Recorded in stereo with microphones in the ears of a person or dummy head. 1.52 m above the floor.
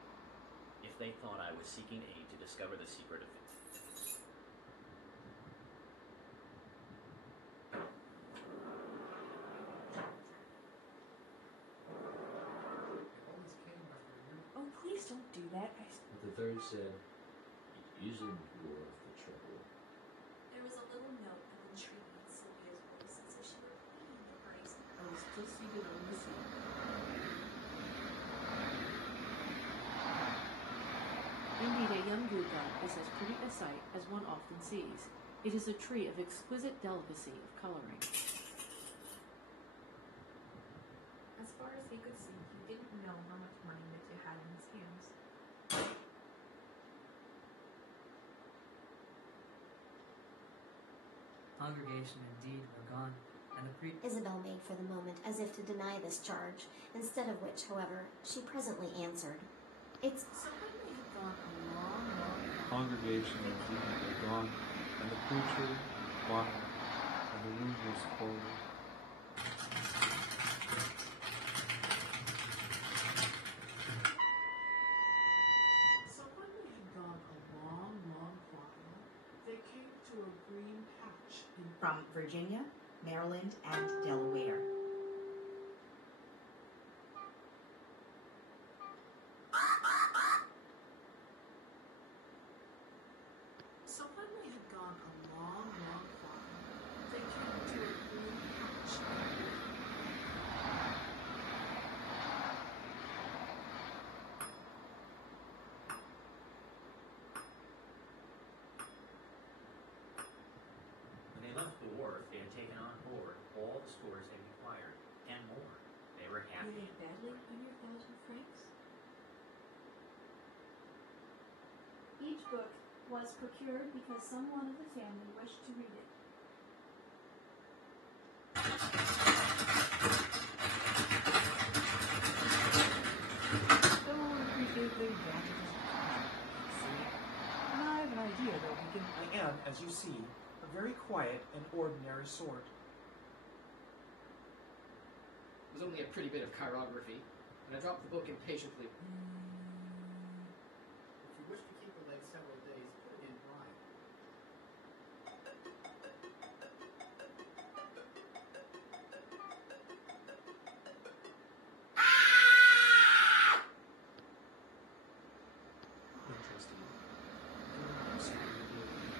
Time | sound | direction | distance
0.8 | a man speaking | 20° right (ahead or behind) | 0.7 m
3.5 | keys jangling | 55° right (ahead or behind) | 3 m
7.7 | a sliding door | 55° right (ahead or behind) | 3 m
13.1 | a man speaking | 60° right (ahead or behind) | 3 m
14.6 | a woman speaking | 5° right (ahead or behind) | 0.9 m
16.1 | a man speaking | 80° right | 2.5 m
20.5 | a woman speaking | 85° right | 2 m
25.0 | a woman speaking | 80° right | 2 m
31.6 | a woman speaking | 30° right (ahead or behind) | 0.5 m
38.0 | crushing | 20° left (ahead or behind) | 0.8 m
41.4 | a woman speaking | 40° right (ahead or behind) | 1.0 m
45.7 | a gunshot | 30° left (ahead or behind) | 0.6 m
51.6 | a man speaking | 60° right (ahead or behind) | 0.7 m
54.0 | a woman speaking | 5° right (ahead or behind) | 0.9 m
60.3 | a woman speaking | 55° right (ahead or behind) | 1.2 m
62.7 | a man speaking | 5° left (ahead or behind) | 0.7 m
69.4 | typing on a keyboard | 20° right (ahead or behind) | 0.9 m
74.2 | a trumpet | 35° right (ahead or behind) | 1.1 m
76.0 | a woman speaking | 45° right (ahead or behind) | 2.5 m
81.8 | a woman speaking | 40° left (ahead or behind) | 1.4 m
83.7 | a guitar | 10° left (ahead or behind) | 1.2 m
89.5 | an alarm | 75° right (ahead or behind) | 2 m
93.9 | a woman speaking | 75° right (ahead or behind) | 0.8 m
100.2 | an explosion | 40° left (ahead or behind) | 1.7 m
104.4 | a chime | 70° right (ahead or behind) | 1.8 m
111.3 | a man speaking | 65° right (ahead or behind) | 3.5 m
116.6 | a woman speaking | 25° right (ahead or behind) | 1.3 m
122.2 | a woman speaking | 30° right (ahead or behind) | 1.1 m
128.6 | typing on a keyboard | 50° right (ahead or behind) | 2.5 m
134.1 | a woman speaking | 15° right (ahead or behind) | 0.6 m
139.2 | a man speaking | 25° left (ahead or behind) | 0.9 m
145.7 | a man speaking | 45° right (ahead or behind) | 0.6 m
149.0 | a phone buzzing | 40° right (ahead or behind) | 1.7 m
151.2 | a man speaking | 75° right (ahead or behind) | 2.5 m
155.3 | a ringtone | 70° right (ahead or behind) | 1.9 m
162.0 | a scream | 25° right (ahead or behind) | 0.7 m
166.1 | a man speaking | 75° right (ahead or behind) | 1.5 m